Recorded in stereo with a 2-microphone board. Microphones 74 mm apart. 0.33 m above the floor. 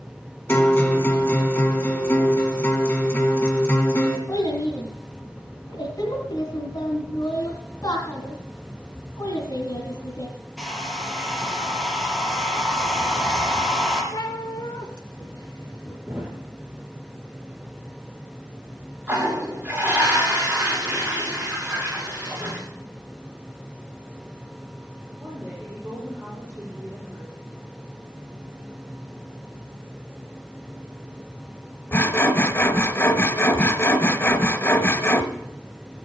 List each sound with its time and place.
0.5 s a guitar: 30° left (ahead or behind), 1.9 m
4.3 s a child speaking: 60° left (ahead or behind), 2.5 m
10.6 s a hair dryer: 5° left (ahead or behind), 5 m
14.1 s a cat meowing: 75° left (ahead or behind), 2.5 m
16.1 s a thud: 20° right (ahead or behind), 3 m
19.1 s a toilet flushing: 15° right (ahead or behind), 8 m
25.2 s a woman speaking: 20° right (ahead or behind), 7.5 m
31.9 s sawing: 35° left (ahead or behind), 0.9 m